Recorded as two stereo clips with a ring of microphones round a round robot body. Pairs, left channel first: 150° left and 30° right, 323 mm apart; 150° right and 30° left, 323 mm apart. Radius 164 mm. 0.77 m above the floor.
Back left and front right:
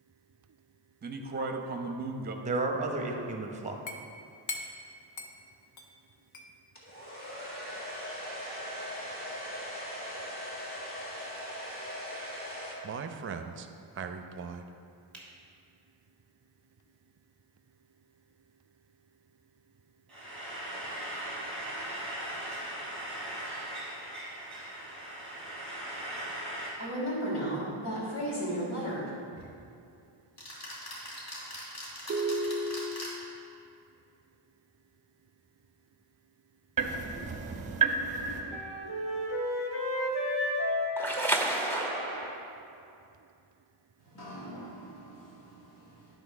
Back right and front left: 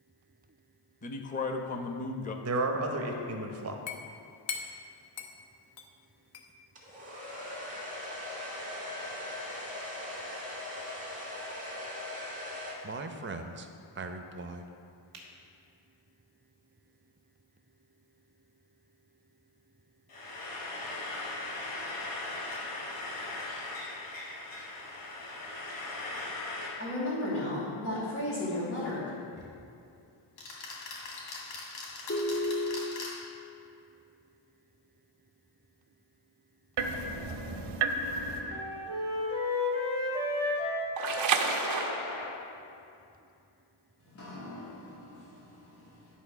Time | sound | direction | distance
1.0 | a man speaking | 85° right | 0.8 m
2.5 | a man speaking | 30° left | 0.8 m
3.9 | a clink | 175° left | 0.8 m
6.8 | a hair dryer | 95° left | 1.7 m
12.8 | a man speaking | 5° right | 0.5 m
15.1 | a finger snap | 65° left | 1.6 m
20.1 | frying | 125° right | 3.5 m
26.8 | a woman speaking | 160° left | 3 m
29.3 | ticking | 165° right | 2.5 m
32.1 | a ringtone | 95° right | 1.5 m
36.8 | ticking | 40° left | 0.8 m
38.5 | a flute | 105° left | 2 m
41.0 | a splash | 65° left | 0.8 m
44.0 | dripping | 170° left | 2 m